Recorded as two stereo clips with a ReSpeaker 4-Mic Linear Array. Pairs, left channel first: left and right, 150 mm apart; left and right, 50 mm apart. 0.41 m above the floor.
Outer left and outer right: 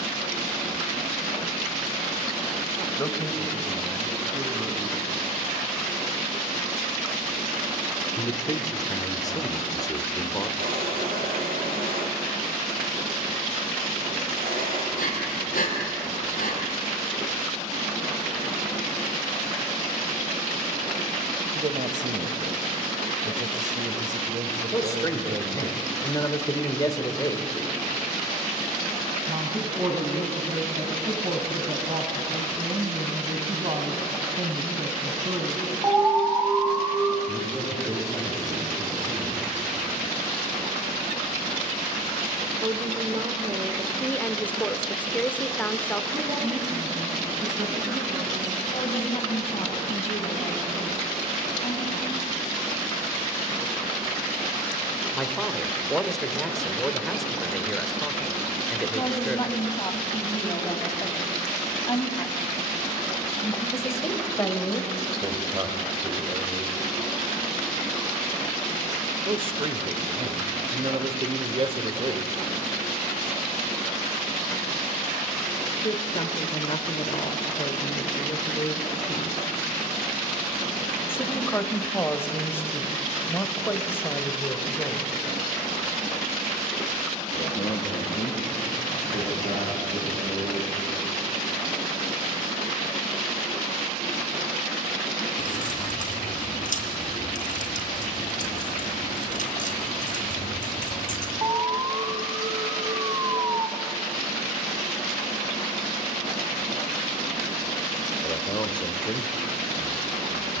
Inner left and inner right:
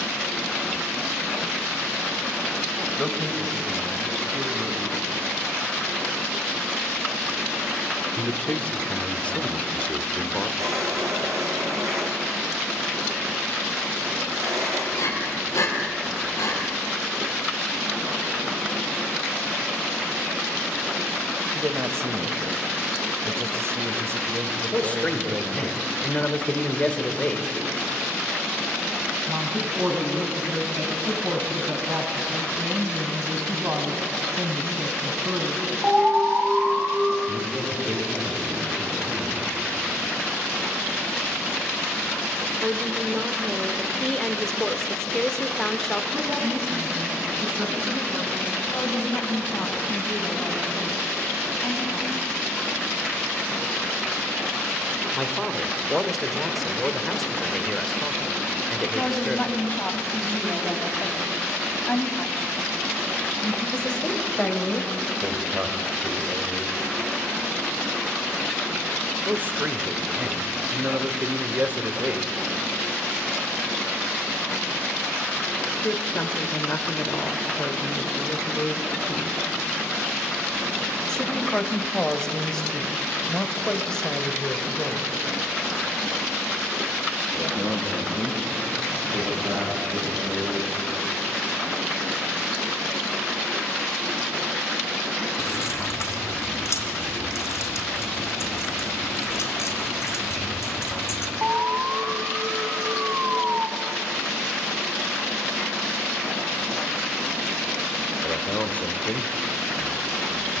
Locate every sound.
3.0 s a man speaking: 25° left (ahead or behind), 1.6 m; by 5.0 s 20° right (ahead or behind), 3.5 m
8.2 s a man speaking: 25° left (ahead or behind), 1.2 m
10.6 s a drawer: 75° right (ahead or behind), 5 m
14.9 s breathing: 60° left (ahead or behind), 4.5 m
21.6 s a man speaking: 55° right (ahead or behind), 1.5 m
24.7 s a man speaking: 25° left (ahead or behind), 1.6 m
29.3 s a woman speaking: 40° right (ahead or behind), 2.5 m
35.8 s an alarm: 15° right (ahead or behind), 4.5 m
37.3 s a man speaking: 45° right (ahead or behind), 9.5 m
42.6 s a woman speaking: 35° right (ahead or behind), 1.3 m
44.0 s a woman speaking: 10° left (ahead or behind), 0.8 m
46.1 s a woman speaking: 25° right (ahead or behind), 5 m
48.7 s a woman speaking: 40° left (ahead or behind), 4 m
55.1 s a man speaking: centre (ahead or behind), 1.4 m
58.9 s a woman speaking: 25° left (ahead or behind), 3.5 m
63.4 s a woman speaking: 20° left (ahead or behind), 2.5 m
65.2 s a man speaking: 25° right (ahead or behind), 2 m
69.2 s a man speaking: 35° right (ahead or behind), 1.4 m
75.8 s a woman speaking: 35° left (ahead or behind), 1.5 m
81.1 s a woman speaking: 15° left (ahead or behind), 1.5 m
87.3 s a man speaking: 30° left (ahead or behind), 7 m
89.1 s a man speaking: 70° right (ahead or behind), 8 m
95.4 s keys jangling: 60° left (ahead or behind), 3 m
101.4 s an alarm: 30° right (ahead or behind), 1.4 m
108.2 s a man speaking: 30° left (ahead or behind), 1.1 m